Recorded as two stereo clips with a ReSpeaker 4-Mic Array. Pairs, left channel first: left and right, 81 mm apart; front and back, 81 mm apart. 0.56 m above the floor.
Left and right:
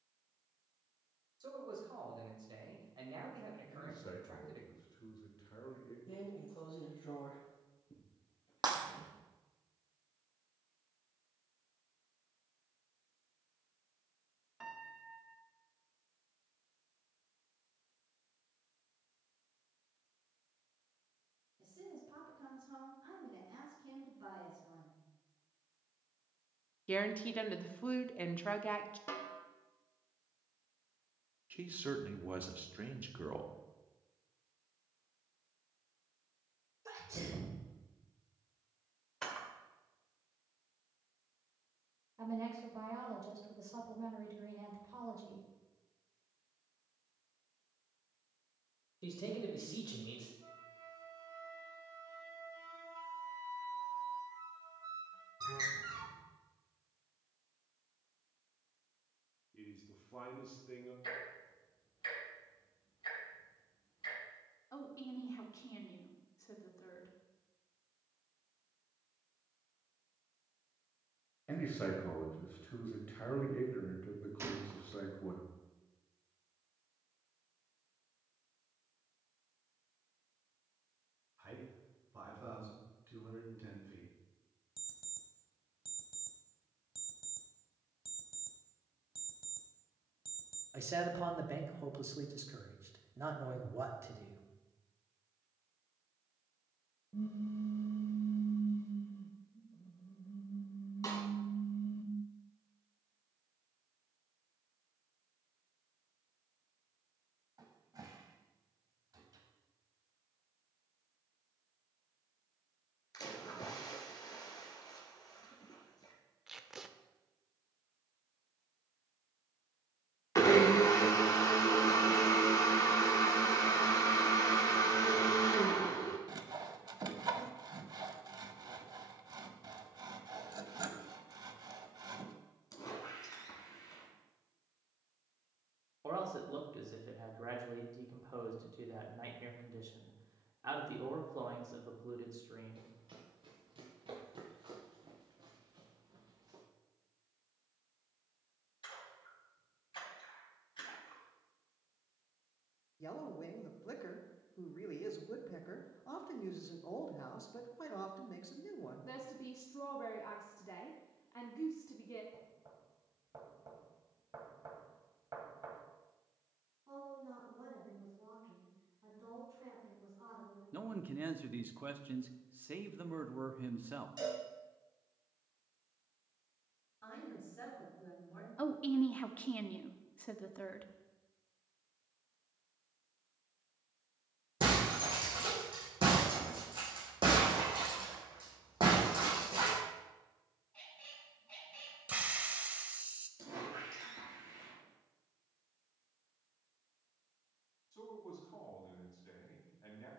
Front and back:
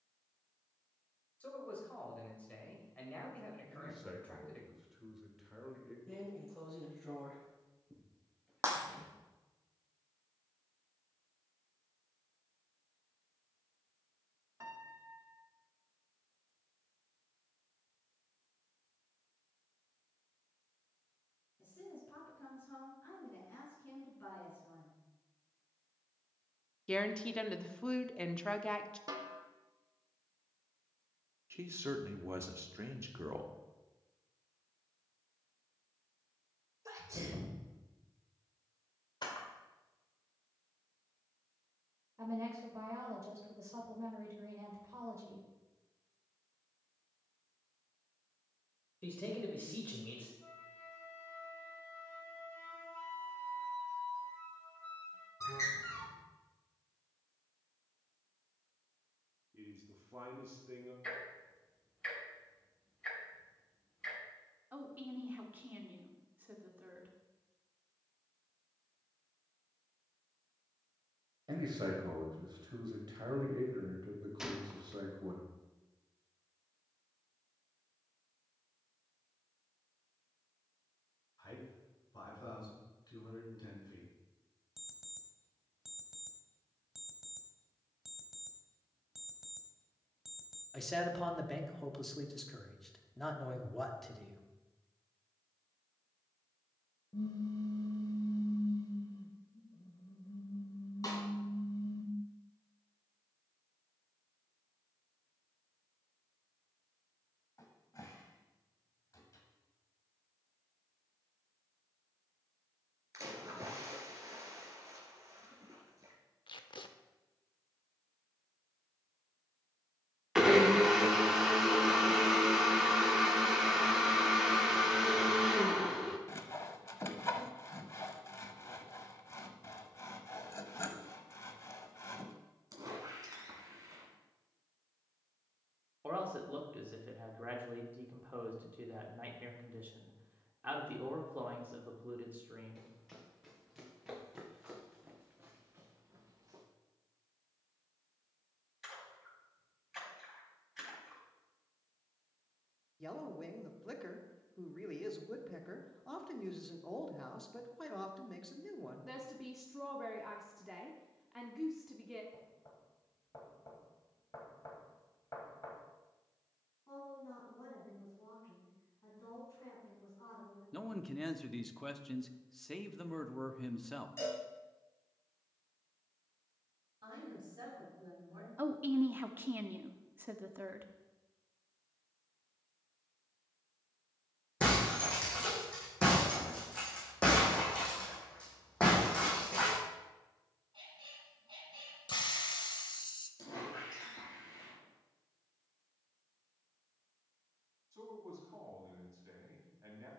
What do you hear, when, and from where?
1.4 s a man speaking: 75° right, 3 m
3.7 s a man speaking: 90° left, 2 m
6.1 s a drawer: 85° left, 3.5 m
8.6 s breaking glass: 125° right, 2 m
14.6 s a piano: 170° right, 1.4 m
21.6 s a woman speaking: 65° right, 5.5 m
26.9 s a woman speaking: 55° left, 0.6 m
29.1 s a snare drum: 145° left, 1.0 m
31.5 s a man speaking: 150° right, 1.0 m
36.9 s a sneeze: 140° right, 2 m
39.2 s a camera shutter: 5° left, 2 m
42.2 s a woman speaking: 130° right, 2.5 m
49.0 s a man speaking: 65° left, 1.9 m
50.4 s a flute: 70° right, 2 m
55.4 s a bird: 55° right, 4.5 m
59.5 s a man speaking: 155° left, 1.3 m
61.0 s ticking: 75° left, 4.5 m
64.7 s a woman speaking: 115° left, 1.6 m
71.5 s a man speaking: 155° left, 2.5 m
74.4 s a gunshot: 105° right, 0.8 m
81.4 s a man speaking: 35° right, 5.5 m
84.8 s an alarm clock: 95° left, 1.0 m
90.7 s a man speaking: 85° right, 1.2 m
97.1 s a pop: 35° left, 0.9 m
101.0 s a snare drum: 45° left, 2.5 m
107.6 s a cupboard door: 50° right, 1.7 m
113.1 s a splash: 130° left, 2.5 m
116.5 s tape being pulled: 5° right, 0.6 m
120.3 s a blender: 95° left, 1.4 m
126.3 s sawing: 55° right, 0.8 m
132.7 s a squeak: 135° left, 2.5 m
136.0 s a man speaking: 120° right, 1.4 m
142.8 s running footsteps: 85° right, 3.5 m; by 146.7 s 135° right, 2.5 m
148.8 s a splash: 90° left, 4.5 m
153.0 s a man speaking: 80° left, 1.2 m
159.1 s a woman speaking: 90° left, 0.9 m
162.3 s knocking: 45° right, 1.8 m
166.9 s a woman speaking: 45° right, 5 m
170.7 s a man speaking: 80° right, 0.6 m
174.2 s a cowbell: 60° right, 4 m
177.0 s a woman speaking: 150° left, 4.5 m
178.6 s a woman speaking: 140° left, 0.7 m
184.6 s breaking glass: 80° right, 5 m
190.7 s a squeak: 165° left, 2.5 m
192.1 s a hiss: 20° right, 0.5 m
193.4 s a squeak: 40° right, 5.5 m
197.9 s a man speaking: 130° left, 4 m